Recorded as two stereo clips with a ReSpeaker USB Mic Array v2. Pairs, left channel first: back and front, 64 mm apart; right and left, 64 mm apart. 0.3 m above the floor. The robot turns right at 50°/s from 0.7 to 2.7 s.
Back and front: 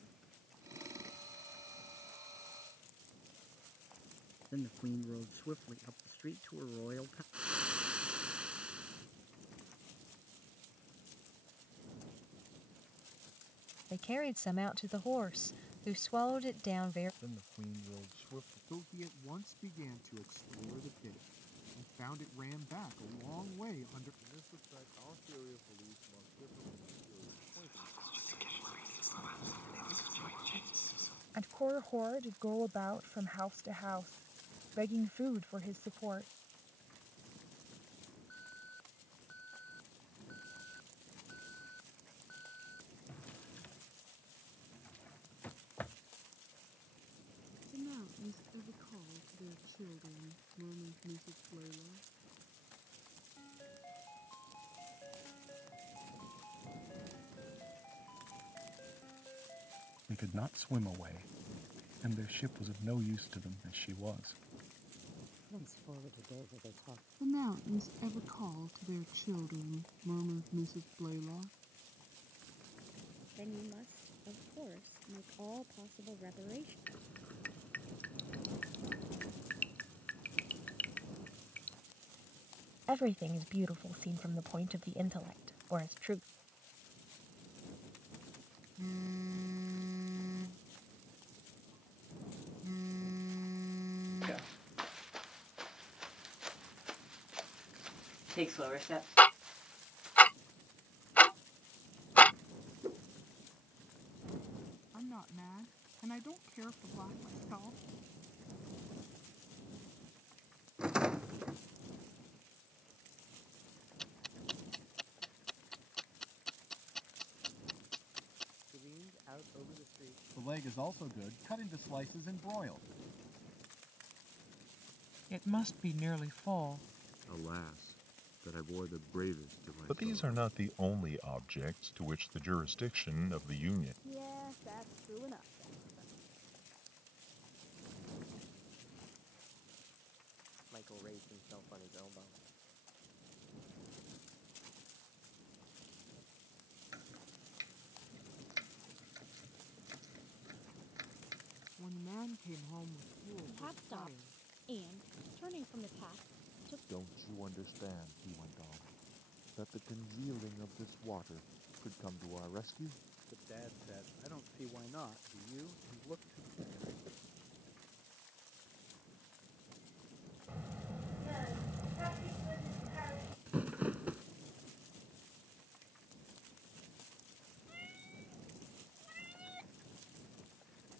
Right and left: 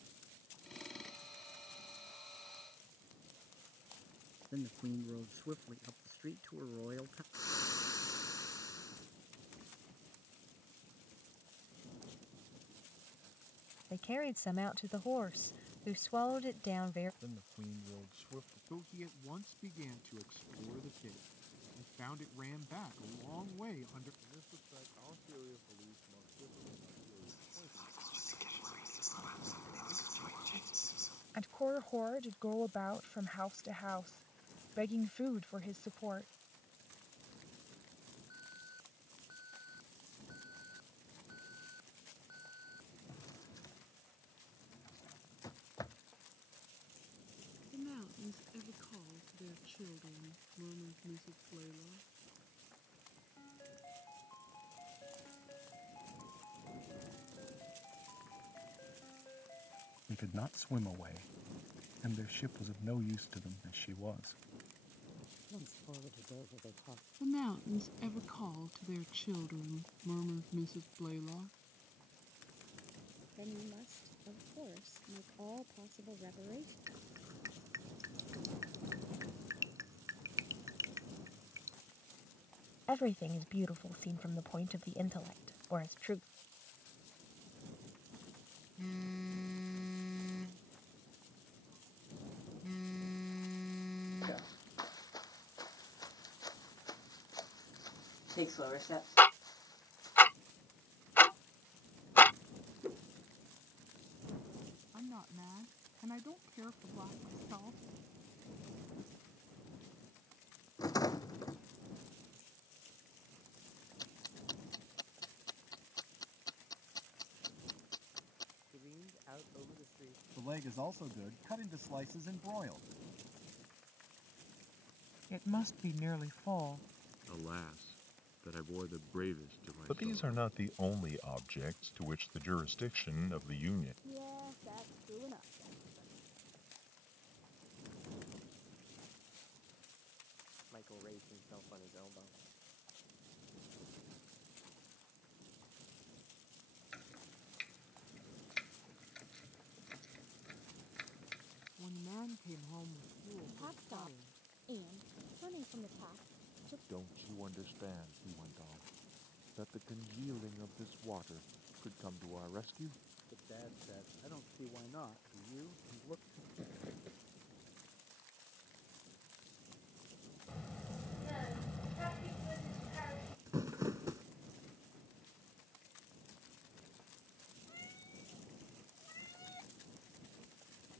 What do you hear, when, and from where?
4.5 s a man speaking: 130° left
7.3 s frying: 70° right
13.9 s a woman speaking: 120° right
17.2 s a man speaking: 150° left
18.7 s a man speaking: 150° right
24.2 s a man speaking: 120° left
27.3 s whispering: 125° right
31.3 s a woman speaking: 10° right
38.3 s an alarm: 115° left
43.1 s a drawer: 115° right
47.7 s a woman speaking: straight ahead
53.4 s a ringtone: 125° right
60.1 s a man speaking: 50° right
65.5 s a woman speaking: 40° right
67.2 s a woman speaking: 10° right
73.4 s a woman speaking: 65° left
76.9 s dripping: 120° left
82.9 s a woman speaking: 45° right
88.8 s a phone buzzing: straight ahead
94.2 s footsteps: 85° right; by 100.2 s 75° right
99.2 s ticking: 125° right
102.8 s a whoosh: 30° left
104.9 s a woman speaking: 100° left
110.8 s a rattle: 75° right
114.0 s ticking: 95° right
118.7 s a man speaking: 45° left
120.4 s a man speaking: 125° left
125.3 s a woman speaking: 105° right
127.3 s a man speaking: 150° right
129.9 s a man speaking: 50° right
134.0 s a woman speaking: 90° left
140.7 s a man speaking: 120° right
146.9 s chopping: 10° right
151.8 s a woman speaking: 120° right
153.5 s a woman speaking: 105° left
156.9 s a man speaking: 150° left
163.3 s a man speaking: 100° right
166.5 s crumpling: 15° left
170.5 s a child speaking: 25° right
173.5 s crumpling: 65° left
177.7 s a cat meowing: 70° right